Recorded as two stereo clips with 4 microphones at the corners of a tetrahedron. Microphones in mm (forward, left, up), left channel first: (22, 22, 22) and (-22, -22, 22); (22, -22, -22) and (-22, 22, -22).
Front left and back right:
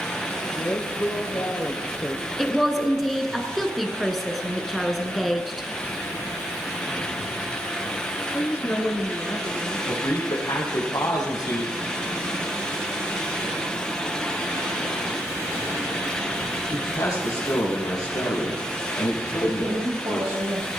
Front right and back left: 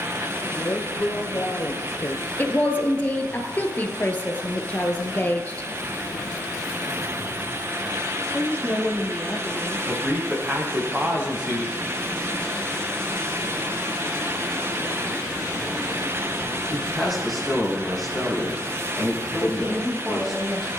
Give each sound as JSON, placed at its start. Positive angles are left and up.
{"t": 0.5, "sound": "a woman speaking", "azimuth_deg": -5, "distance_m": 3.0}
{"t": 2.4, "sound": "a woman speaking", "azimuth_deg": -45, "distance_m": 1.6}
{"t": 8.3, "sound": "a woman speaking", "azimuth_deg": 10, "distance_m": 2.0}
{"t": 9.9, "sound": "a man speaking", "azimuth_deg": 65, "distance_m": 4.0}
{"t": 16.7, "sound": "a man speaking", "azimuth_deg": 45, "distance_m": 4.5}
{"t": 19.4, "sound": "a woman speaking", "azimuth_deg": -135, "distance_m": 4.5}